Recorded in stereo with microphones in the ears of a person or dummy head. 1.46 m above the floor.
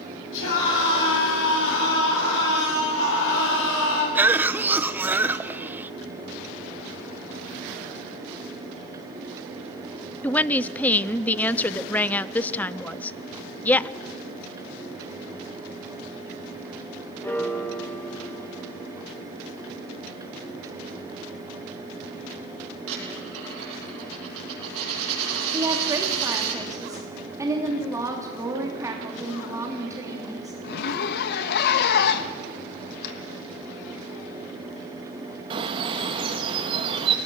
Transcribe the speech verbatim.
To Wendy's pain, the answer that rang out this time was, yeah. We have great fireplaces, and in them the logs roar and crackle during the long winter evenings.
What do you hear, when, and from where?
0.3 s a scream: 70° left (ahead or behind), 9 m
4.2 s a cough: 15° right (ahead or behind), 1.2 m
10.2 s a woman speaking: centre (ahead or behind), 0.5 m
17.2 s a piano: 15° left (ahead or behind), 1.7 m
22.9 s a dropped coin: 75° right (ahead or behind), 7 m
25.5 s a woman speaking: 10° right (ahead or behind), 3 m
30.6 s a zipper: 55° left (ahead or behind), 1.2 m
35.5 s a bird: 30° right (ahead or behind), 1.4 m